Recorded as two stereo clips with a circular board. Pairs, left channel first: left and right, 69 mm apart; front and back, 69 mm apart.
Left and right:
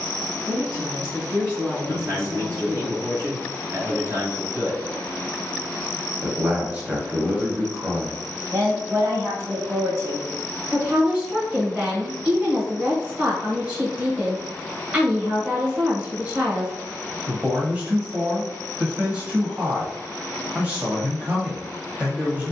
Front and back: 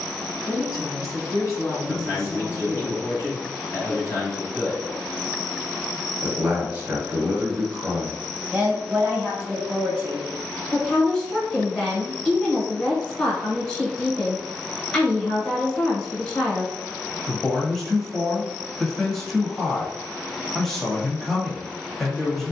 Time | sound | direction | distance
0.5 | a woman speaking | 10° left | 1.5 m
1.9 | a man speaking | 50° right | 1.8 m
6.2 | a man speaking | 135° right | 1.1 m
8.5 | a woman speaking | 115° right | 1.6 m
10.7 | a woman speaking | 60° right | 1.0 m
17.3 | a man speaking | 80° right | 1.1 m